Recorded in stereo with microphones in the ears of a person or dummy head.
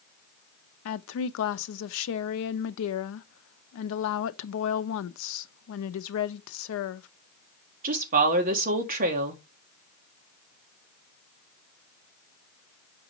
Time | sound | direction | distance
0.8 | a woman speaking | 80° left | 0.6 m
7.8 | a woman speaking | 40° right (ahead or behind) | 1.1 m